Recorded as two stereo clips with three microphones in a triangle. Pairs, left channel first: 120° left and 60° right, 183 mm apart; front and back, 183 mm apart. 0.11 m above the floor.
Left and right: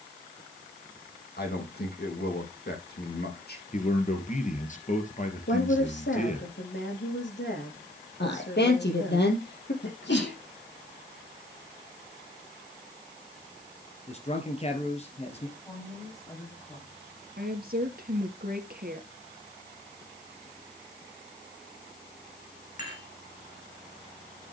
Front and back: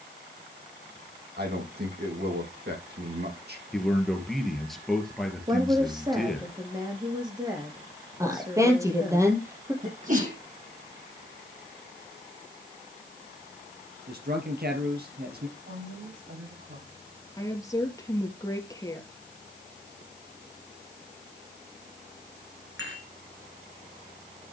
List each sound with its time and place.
1.4 s a man speaking: 150° left, 4.5 m
3.7 s a man speaking: 90° left, 2.5 m
5.5 s a woman speaking: 115° left, 4 m
8.2 s a woman speaking: 105° left, 3.5 m
9.8 s a sneeze: 135° left, 5 m
14.1 s a man speaking: 170° left, 2.5 m
15.6 s a woman speaking: 165° right, 8.5 m
17.4 s a woman speaking: 70° right, 2.5 m
22.8 s dishes clattering: 170° left, 4.5 m